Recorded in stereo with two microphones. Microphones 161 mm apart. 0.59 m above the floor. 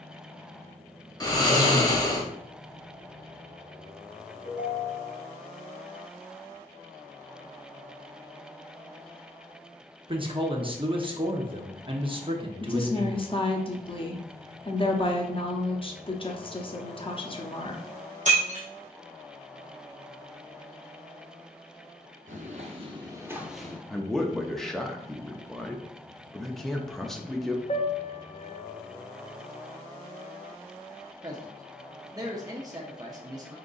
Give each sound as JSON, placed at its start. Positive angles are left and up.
{"t": 1.2, "sound": "snoring", "side_deg": 25, "distance_m": 1.1}
{"t": 4.5, "sound": "a ringtone", "side_deg": 55, "distance_m": 1.3}
{"t": 10.1, "sound": "a man speaking", "side_deg": -35, "distance_m": 0.7}
{"t": 12.6, "sound": "a woman speaking", "side_deg": 35, "distance_m": 0.7}
{"t": 18.2, "sound": "breaking glass", "side_deg": -50, "distance_m": 1.9}
{"t": 22.3, "sound": "footsteps", "side_deg": -50, "distance_m": 1.2}
{"t": 23.9, "sound": "a man speaking", "side_deg": 0, "distance_m": 0.6}
{"t": 27.7, "sound": "a piano", "side_deg": 45, "distance_m": 0.6}
{"t": 31.2, "sound": "a man speaking", "side_deg": -25, "distance_m": 0.6}